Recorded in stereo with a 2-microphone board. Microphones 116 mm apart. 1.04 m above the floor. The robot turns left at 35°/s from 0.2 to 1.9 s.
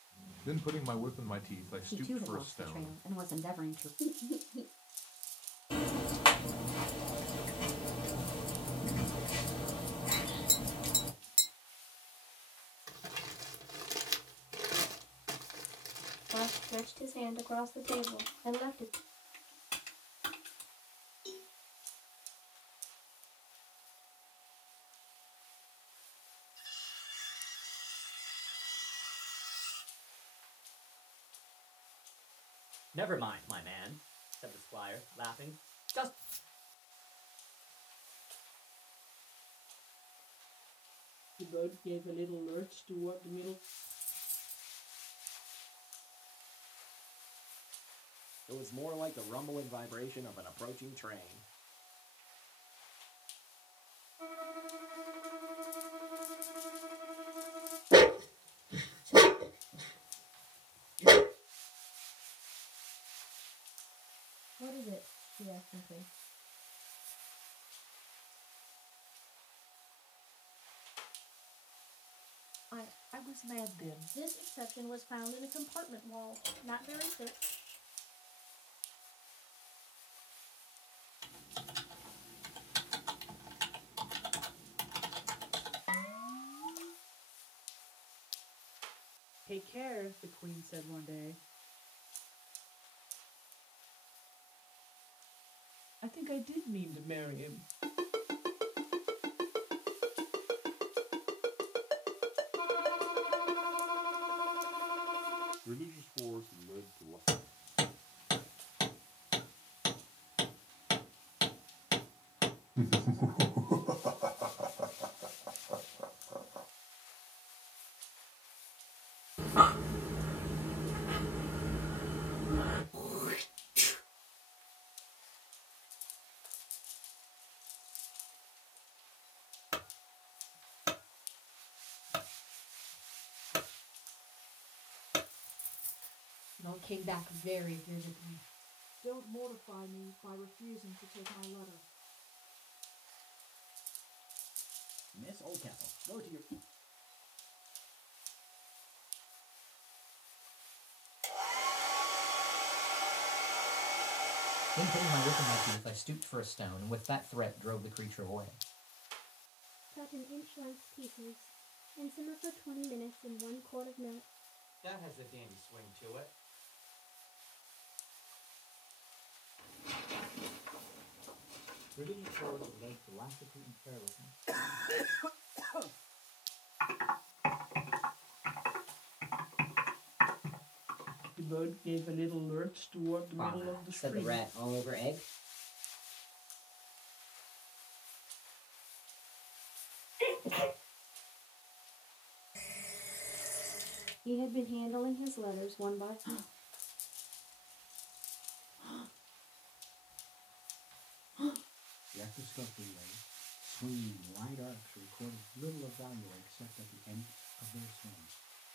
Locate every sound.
0.5 s a man speaking: 80° left, 0.6 m; by 2.9 s 30° left, 0.6 m
1.9 s a woman speaking: 5° left (ahead or behind), 0.7 m
4.0 s laughter: 40° left (ahead or behind), 0.9 m
5.7 s ticking: 45° left (ahead or behind), 1.2 m
10.1 s tapping: 10° right (ahead or behind), 0.7 m
12.9 s crumpling: 30° right (ahead or behind), 0.7 m
16.3 s a woman speaking: 60° left (ahead or behind), 2.5 m
17.9 s crushing: 75° left (ahead or behind), 2.5 m
21.2 s a cowbell: 45° left (ahead or behind), 1.0 m
26.6 s cutlery clinking: 30° left (ahead or behind), 0.6 m
32.9 s a man speaking: 25° right (ahead or behind), 1.2 m
36.2 s keys jangling: 50° left (ahead or behind), 1.4 m
41.4 s a woman speaking: 75° left (ahead or behind), 1.6 m
43.6 s a dropped coin: 70° left (ahead or behind), 1.7 m
48.5 s a man speaking: 20° left (ahead or behind), 0.6 m
54.2 s a violin: 30° right (ahead or behind), 0.8 m
57.9 s a dog barking: 35° right (ahead or behind), 0.6 m
64.6 s a woman speaking: 50° right (ahead or behind), 1.2 m
72.7 s a woman speaking: 15° left (ahead or behind), 1.2 m
74.2 s a woman speaking: 30° left (ahead or behind), 0.9 m
76.3 s a dropped coin: 70° left (ahead or behind), 2.5 m
81.2 s typing on a keyboard: 30° right (ahead or behind), 0.8 m
85.9 s a bell: 75° left (ahead or behind), 0.6 m
89.5 s a woman speaking: 10° right (ahead or behind), 0.8 m
96.0 s a woman speaking: 65° right (ahead or behind), 0.8 m
97.8 s a ringtone: 30° right (ahead or behind), 0.9 m
102.6 s a violin: 40° left (ahead or behind), 0.6 m
105.7 s a man speaking: 15° right (ahead or behind), 0.9 m
107.3 s hammering: 30° left (ahead or behind), 1.8 m
112.8 s laughter: 40° right (ahead or behind), 0.6 m
119.4 s breathing: 15° right (ahead or behind), 0.8 m
122.9 s throat clearing: 75° left (ahead or behind), 2 m
129.7 s a clunk: 25° right (ahead or behind), 0.9 m
135.3 s a dropped coin: 15° right (ahead or behind), 1.2 m
136.6 s a woman speaking: 75° left (ahead or behind), 2.5 m
139.0 s a woman speaking: 75° left (ahead or behind), 1.1 m
145.1 s a man speaking: centre (ahead or behind), 0.8 m
146.5 s a whoosh: 80° left, 1.1 m
151.2 s a hair dryer: 25° right (ahead or behind), 1.1 m
154.8 s a man speaking: 55° left (ahead or behind), 0.9 m
159.9 s a woman speaking: 70° left (ahead or behind), 1.6 m
164.8 s a woman speaking: 70° left (ahead or behind), 2.5 m
169.6 s tearing paper: 75° left (ahead or behind), 2 m
172.0 s a man speaking: 15° left (ahead or behind), 1.2 m
174.5 s a cough: 25° left (ahead or behind), 0.5 m
176.8 s typing on a keyboard: 30° left (ahead or behind), 1.8 m
181.4 s a woman speaking: 10° right (ahead or behind), 1.1 m
183.4 s a man speaking: 35° left (ahead or behind), 1.7 m
190.2 s a sneeze: 50° left (ahead or behind), 1.1 m
192.6 s a running tap: 20° left (ahead or behind), 0.6 m
194.2 s a woman speaking: 55° left (ahead or behind), 1.1 m
196.2 s a gasp: 60° left (ahead or behind), 2 m
202.1 s a man speaking: 35° left (ahead or behind), 0.9 m